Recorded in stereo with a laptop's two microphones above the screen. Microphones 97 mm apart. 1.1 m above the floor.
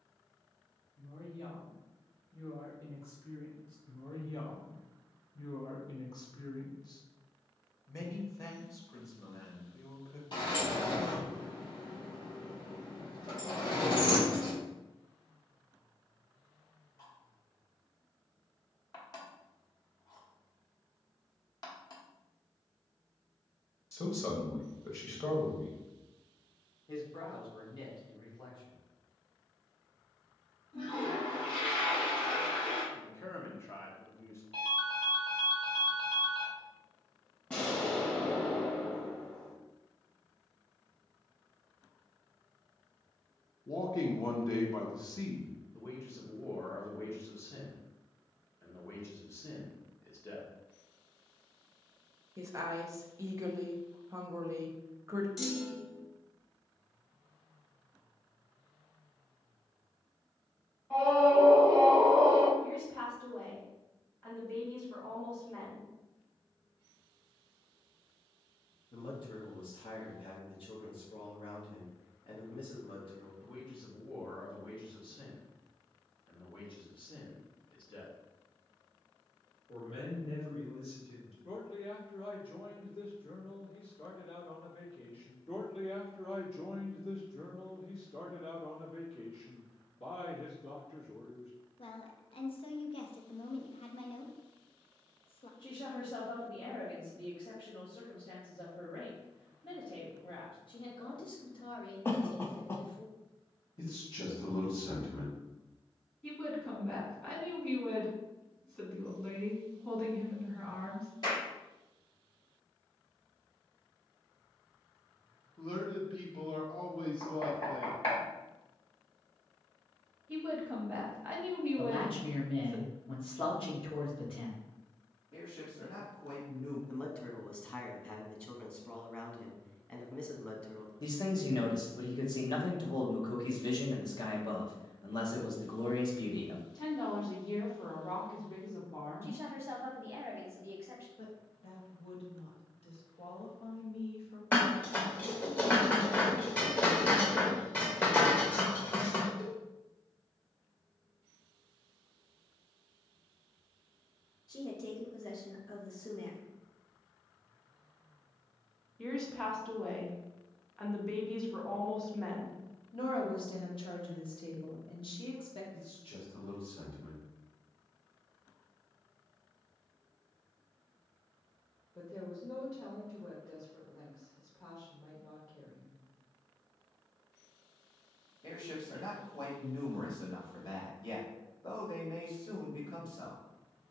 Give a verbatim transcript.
You are young. You are inexperienced. You are young. You are inexperienced. Many thanks, Prince Milan, for your cooking. So suddenly that she startled me. His brows were knit in reflection. The Kerman tribe would use. Walking one day by the sea. The wages of war are the wages of sin, and the wages of sin is death. His eyes eagerly, hungrily, curt. Years passed away, and the babies were almost men. The mud turtle was tired of having the children sprawl around him, and of Missus Mud Turtle. The wages of war are the wages of sin, and the wages of sin is death. For men never elicited. Shortly after I joined this journal, he started out on a vacation. Shortly after I joined this journal, he started out on a vacation by his doctor's orders. Well, and so you guessed at the moment you had my note? Sl- she shut herself up in the arrogance of the exceptional circumstances of her rank, meditating, perhaps. She had gone to Scutari in nineteen fifty-four. It's just a little sentiment. He would come back. I knew he would, said the old lady, holding him in her arms. Learned people are always welcome. He would come back. I knew he would. A Latchmere man went slouching towards the tent. Airships are not quite new. The Mud Turtle was tired of having the children sprawl around him, and of Missus Mud Turtle. These things he noticed, but he could see nothing to hold Mukoki's vision in the sky above, unless it was the glorious beauty of ten dollars a year for a rock as big as a barn. She shut herself up in the arrogance of the exception. But that would not disqualify me from. She had taken possession of the Sumer. Years passed away, and the babies were almost men. Nora was to have charge of this table, and she expected. It's just a little sentiment. But there was no telling to what desperate lengths his passion might not carry him. Airships are not quite numerous enough for that yet, though they may soon become so.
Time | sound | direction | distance
1.0 | a woman speaking | 60° left (ahead or behind) | 1.1 m
3.9 | a woman speaking | 45° left (ahead or behind) | 1.1 m
7.9 | a man speaking | 30° left (ahead or behind) | 1.2 m
10.3 | a sliding door | 50° left (ahead or behind) | 0.9 m
17.0 | cutlery clinking | 45° left (ahead or behind) | 1.1 m
23.9 | a man speaking | 25° left (ahead or behind) | 1.1 m
26.9 | a man speaking | 45° left (ahead or behind) | 1.3 m
30.7 | a toilet flushing | 65° left (ahead or behind) | 1.9 m
32.9 | a man speaking | 25° left (ahead or behind) | 0.6 m
34.5 | a ringtone | 80° left | 2.0 m
37.5 | an explosion | 10° left (ahead or behind) | 1.0 m
43.7 | a man speaking | 40° left (ahead or behind) | 0.7 m
45.7 | a man speaking | 25° left (ahead or behind) | 0.9 m
52.4 | a woman speaking | 30° right (ahead or behind) | 0.6 m
55.4 | a clunk | centre (ahead or behind) | 0.8 m
60.9 | a scream | 15° left (ahead or behind) | 1.0 m
62.6 | a woman speaking | 25° left (ahead or behind) | 1.5 m
68.9 | a man speaking | 65° left (ahead or behind) | 1.0 m
73.4 | a man speaking | 55° left (ahead or behind) | 1.2 m
79.7 | a man speaking | 70° left (ahead or behind) | 1.8 m
81.4 | a man speaking | 65° left (ahead or behind) | 1.2 m
85.5 | a man speaking | 80° left | 1.6 m
91.8 | a woman speaking | 65° left (ahead or behind) | 0.6 m
95.6 | a woman speaking | 55° left (ahead or behind) | 1.0 m
100.7 | a woman speaking | 55° left (ahead or behind) | 0.9 m
102.0 | a cough | 25° left (ahead or behind) | 0.5 m
103.8 | a man speaking | 50° left (ahead or behind) | 1.8 m
106.2 | a woman speaking | 15° left (ahead or behind) | 1.4 m
111.2 | a clap | 45° left (ahead or behind) | 1.3 m
115.6 | a man speaking | 60° left (ahead or behind) | 1.2 m
117.2 | knocking | 65° left (ahead or behind) | 1.9 m
120.3 | a woman speaking | 15° right (ahead or behind) | 0.8 m
121.8 | a man speaking | 60° left (ahead or behind) | 1.3 m
125.3 | a man speaking | 85° left | 1.7 m
126.9 | a man speaking | 15° left (ahead or behind) | 1.0 m
131.0 | a man speaking | 45° left (ahead or behind) | 0.7 m
136.8 | a woman speaking | 45° left (ahead or behind) | 1.2 m
139.2 | a woman speaking | 20° right (ahead or behind) | 0.8 m
141.2 | a woman speaking | 75° left (ahead or behind) | 1.2 m
144.5 | dishes clattering | 20° left (ahead or behind) | 0.7 m
149.4 | a cowbell | 55° left (ahead or behind) | 1.6 m
154.5 | a woman speaking | 40° left (ahead or behind) | 1.4 m
159.0 | a woman speaking | 5° left (ahead or behind) | 0.7 m
162.9 | a woman speaking | 60° left (ahead or behind) | 1.1 m
165.7 | a man speaking | 65° left (ahead or behind) | 1.6 m
171.9 | a woman speaking | 30° left (ahead or behind) | 0.9 m
178.4 | a man speaking | 45° left (ahead or behind) | 1.0 m